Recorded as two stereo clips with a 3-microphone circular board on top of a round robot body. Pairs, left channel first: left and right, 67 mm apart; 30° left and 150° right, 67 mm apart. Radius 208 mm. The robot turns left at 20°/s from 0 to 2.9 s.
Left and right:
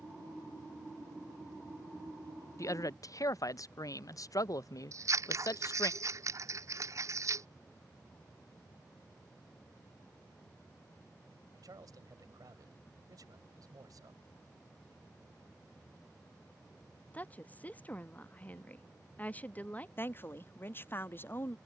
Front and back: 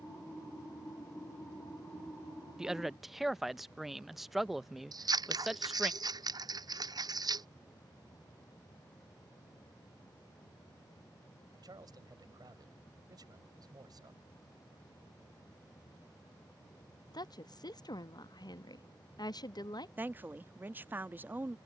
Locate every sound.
2.6 s a man speaking: 130° left; by 5.9 s 125° left
4.9 s scissors: 130° right
11.5 s a man speaking: 125° right
17.1 s a woman speaking: 25° left
20.0 s a woman speaking: 150° left